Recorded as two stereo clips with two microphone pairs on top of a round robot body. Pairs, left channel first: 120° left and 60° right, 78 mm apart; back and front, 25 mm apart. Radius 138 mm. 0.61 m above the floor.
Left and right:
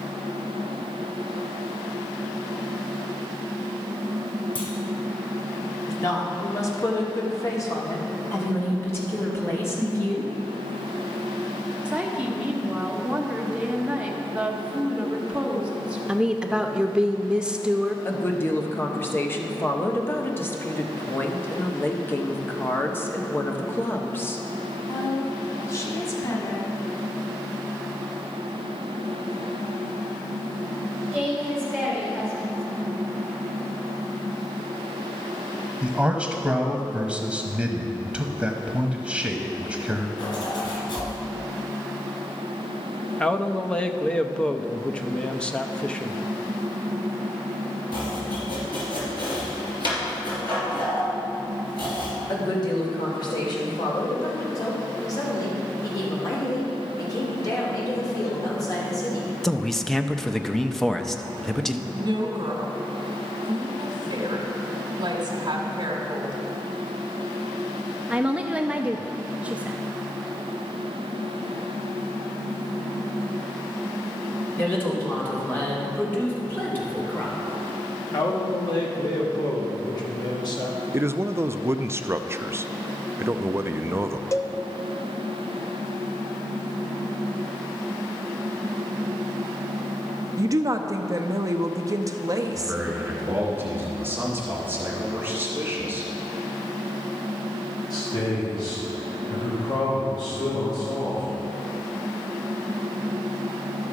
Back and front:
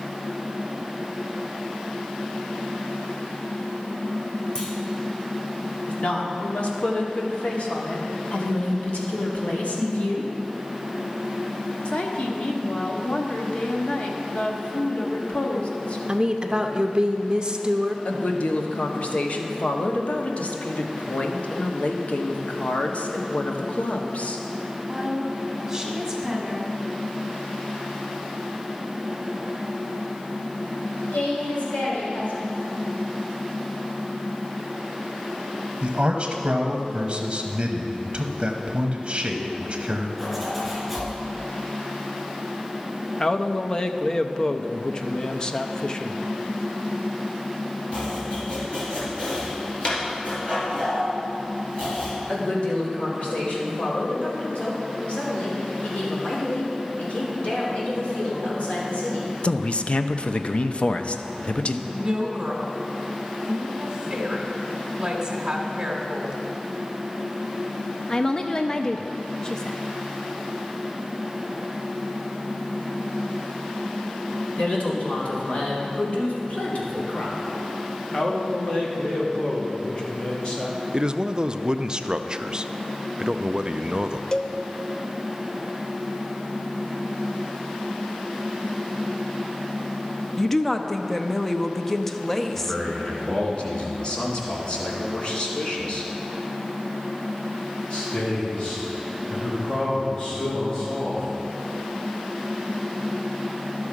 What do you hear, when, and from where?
4.5 s a clunk: 125° left, 2 m
5.9 s a woman speaking: 160° left, 1.8 m
8.3 s a woman speaking: 175° left, 2 m
11.8 s a woman speaking: 140° right, 1.5 m
16.1 s a woman speaking: 20° left, 0.8 m
18.1 s a woman speaking: 175° left, 1.1 m
24.9 s a woman speaking: 85° left, 1.7 m
31.1 s a woman speaking: 155° right, 3.5 m
35.8 s a man speaking: 15° left, 1.1 m
40.2 s a zipper: 95° left, 3.5 m
43.2 s a man speaking: 175° left, 0.8 m
47.9 s chopping: 140° left, 3 m
52.3 s a woman speaking: 150° left, 2.5 m
54.5 s a woman speaking: 155° left, 3 m
59.4 s a man speaking: 165° right, 0.7 m
61.9 s a woman speaking: 50° right, 1.4 m
68.1 s a woman speaking: 135° right, 0.6 m
74.6 s a man speaking: straight behind, 2.5 m
78.1 s a man speaking: 135° left, 2 m
80.9 s a man speaking: 20° right, 0.6 m
84.3 s a cowbell: 135° left, 0.8 m
90.4 s a woman speaking: 100° right, 0.8 m
92.5 s a man speaking: 130° right, 2.5 m
97.9 s a man speaking: 145° left, 3 m